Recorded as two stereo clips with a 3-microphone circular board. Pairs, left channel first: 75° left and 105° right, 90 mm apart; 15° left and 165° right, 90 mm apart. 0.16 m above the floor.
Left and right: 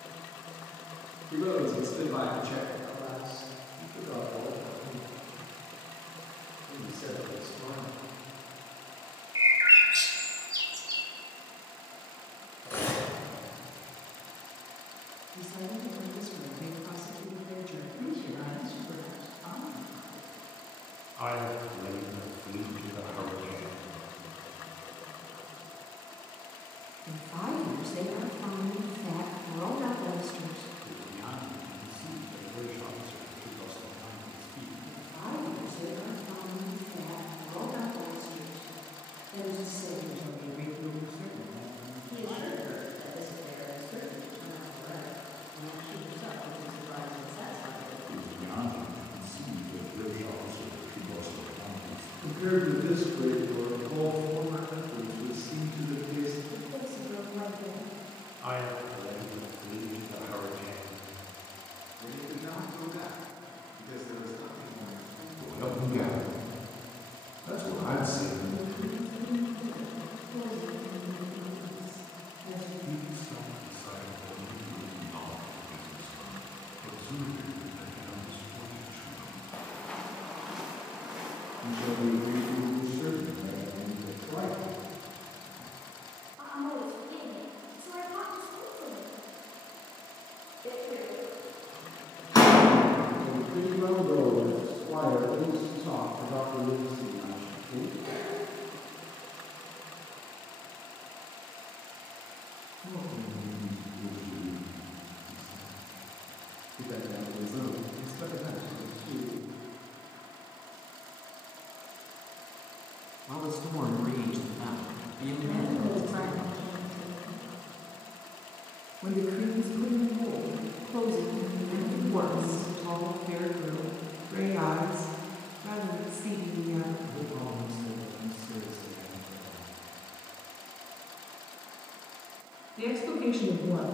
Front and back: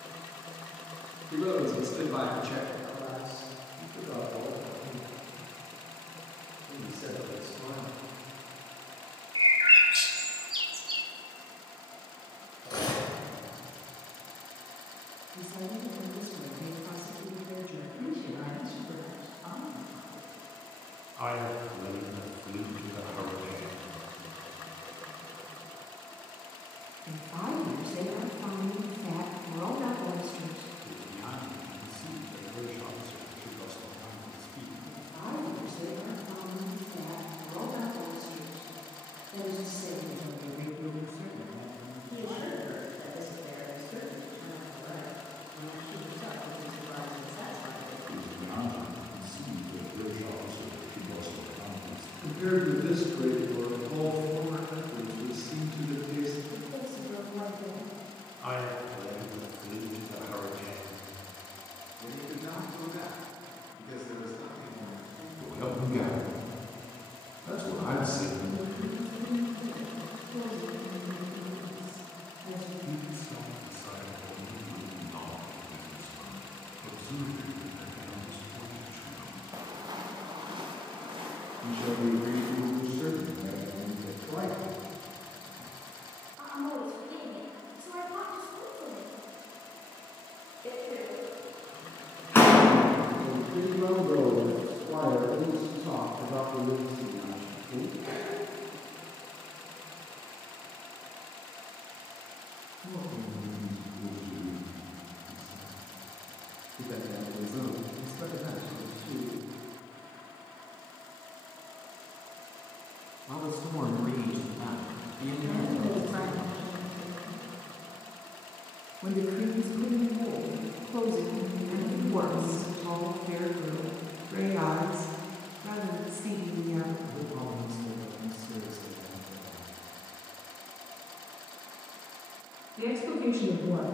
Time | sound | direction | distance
1.3 | a man speaking | 110° left | 1.6 m
2.7 | a man speaking | 65° left | 1.9 m
9.3 | a bird | 155° right | 0.6 m
12.7 | cutlery clinking | 15° left | 1.3 m
15.3 | a woman speaking | 150° left | 1.1 m
17.9 | a man speaking | 145° left | 1.8 m
21.2 | a man speaking | 140° right | 1.1 m
27.1 | a woman speaking | 150° left | 1.2 m
30.8 | a man speaking | 55° right | 1.1 m
34.9 | a woman speaking | 25° left | 2 m
40.1 | a man speaking | 170° right | 1.2 m
42.1 | a woman speaking | 35° left | 1.6 m
48.1 | a man speaking | 155° right | 1.6 m
52.2 | a man speaking | 75° right | 1.9 m
56.5 | a woman speaking | 15° right | 2.5 m
58.4 | a man speaking | 65° right | 1.2 m
62.0 | a man speaking | 40° left | 2 m
65.4 | a man speaking | 65° left | 1.6 m
68.4 | a woman speaking | 110° left | 2.5 m
72.8 | a man speaking | 30° left | 1.5 m
79.5 | footsteps | 140° left | 0.8 m
81.6 | a man speaking | 85° left | 2 m
86.4 | a woman speaking | 125° right | 1.1 m
90.7 | a door slam | 70° left | 1.4 m
93.2 | a man speaking | 150° left | 1.6 m
98.0 | a cough | 95° right | 1.8 m
102.8 | a man speaking | 30° left | 2.0 m
106.8 | a man speaking | 130° right | 1.3 m
113.3 | a man speaking | 5° left | 1.0 m
115.4 | a woman speaking | 100° right | 1.4 m
119.0 | a woman speaking | 50° left | 1.0 m
121.7 | a woman speaking | 140° right | 1.1 m
127.0 | a man speaking | straight behind | 2 m
132.8 | a woman speaking | 160° left | 1.8 m